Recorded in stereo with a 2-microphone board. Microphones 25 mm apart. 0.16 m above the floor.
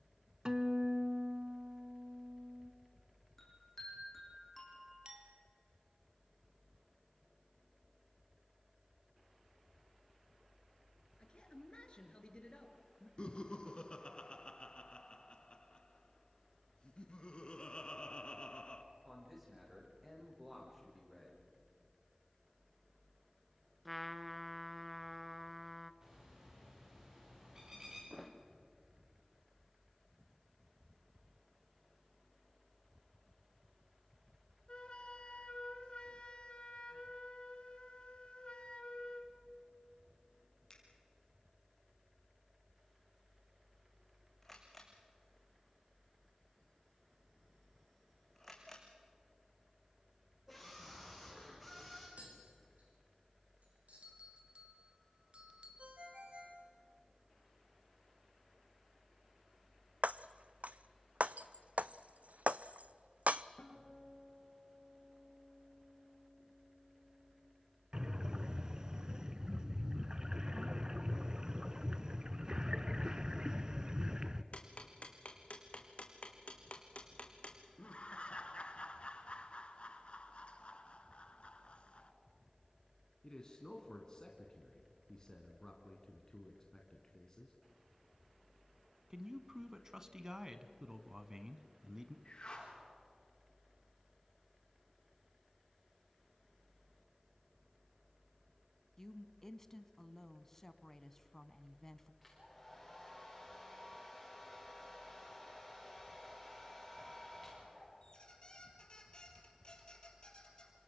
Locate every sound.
0.5 s a guitar: 30° right (ahead or behind), 1.3 m
3.4 s a chime: 10° left (ahead or behind), 4.5 m
5.0 s a clink: 40° right (ahead or behind), 2.5 m
11.2 s a man speaking: 40° left (ahead or behind), 3 m
13.2 s laughter: 40° left (ahead or behind), 2 m
18.9 s a man speaking: 5° right (ahead or behind), 9 m
23.9 s a trumpet: 5° right (ahead or behind), 0.7 m
26.0 s a bird: 30° right (ahead or behind), 9 m
28.1 s a thud: centre (ahead or behind), 3 m
34.7 s a flute: 45° left (ahead or behind), 2 m
40.7 s a finger snap: 30° left (ahead or behind), 5 m
44.4 s a camera shutter: 10° left (ahead or behind), 4 m
50.5 s a scream: 10° right (ahead or behind), 8 m
52.2 s tapping: 75° right (ahead or behind), 9.5 m
54.0 s a bell: 55° right (ahead or behind), 2 m
55.8 s a ringtone: 70° right (ahead or behind), 3 m
60.0 s breaking glass: 75° right (ahead or behind), 0.5 m
63.6 s a guitar: 55° left (ahead or behind), 8 m
67.9 s breathing: 30° right (ahead or behind), 0.7 m
74.5 s ticking: 55° left (ahead or behind), 2.5 m
77.8 s laughter: 55° left (ahead or behind), 1.8 m
83.2 s a man speaking: 25° left (ahead or behind), 2.0 m
89.1 s a man speaking: 25° right (ahead or behind), 1.2 m
92.2 s a whoosh: 35° left (ahead or behind), 7.5 m
99.0 s a woman speaking: 15° left (ahead or behind), 1.0 m
102.2 s a hair dryer: 5° left (ahead or behind), 7.5 m
108.0 s a squeak: 40° left (ahead or behind), 3.5 m